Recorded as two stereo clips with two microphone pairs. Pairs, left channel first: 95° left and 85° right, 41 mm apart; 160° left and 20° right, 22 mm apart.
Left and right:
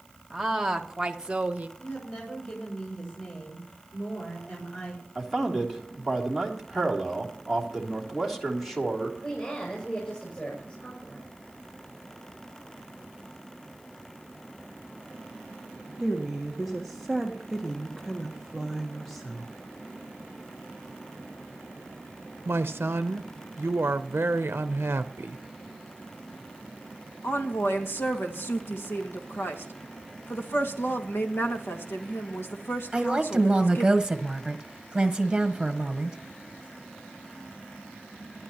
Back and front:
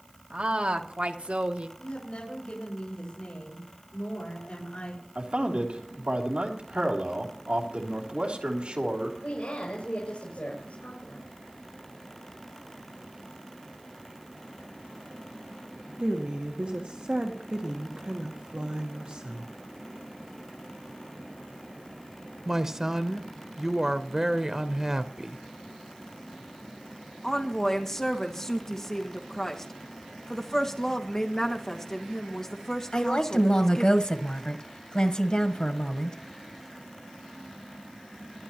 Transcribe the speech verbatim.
Ah, quite so. He... You have never given me his name, nor am I... I found it by the ninth parallel off the northwestern shore. Queen Anne, as we had just observed, was confident. Dearie, it is a sad pity you cannot fly yourself. My son, you are very unhappy. Envoy and servant, soothly seemed of Christ. For the first love made manifest in him was the first... I liked him long ago, said Margaret, glancing down for a moment.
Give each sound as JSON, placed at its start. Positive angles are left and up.
{"t": 0.3, "sound": "a woman speaking", "azimuth_deg": 5, "distance_m": 2.0}
{"t": 1.8, "sound": "a woman speaking", "azimuth_deg": 135, "distance_m": 6.5}
{"t": 5.2, "sound": "a man speaking", "azimuth_deg": 5, "distance_m": 3.0}
{"t": 9.2, "sound": "a woman speaking", "azimuth_deg": 150, "distance_m": 6.0}
{"t": 16.0, "sound": "a woman speaking", "azimuth_deg": 5, "distance_m": 1.3}
{"t": 22.4, "sound": "a woman speaking", "azimuth_deg": -85, "distance_m": 0.6}
{"t": 27.2, "sound": "a woman speaking", "azimuth_deg": 90, "distance_m": 2.0}
{"t": 32.9, "sound": "a woman speaking", "azimuth_deg": -165, "distance_m": 1.1}